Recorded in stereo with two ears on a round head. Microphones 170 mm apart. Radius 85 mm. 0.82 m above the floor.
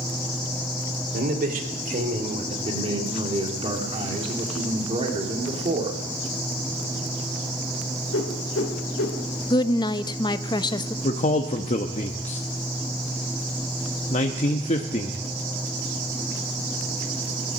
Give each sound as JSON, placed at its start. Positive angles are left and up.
{"t": 1.1, "sound": "a man speaking", "side_deg": -55, "distance_m": 2.5}
{"t": 2.6, "sound": "a man speaking", "side_deg": -30, "distance_m": 2.5}
{"t": 8.1, "sound": "a whoosh", "side_deg": 75, "distance_m": 2.5}
{"t": 9.5, "sound": "a woman speaking", "side_deg": 25, "distance_m": 0.6}
{"t": 11.0, "sound": "a man speaking", "side_deg": 35, "distance_m": 0.9}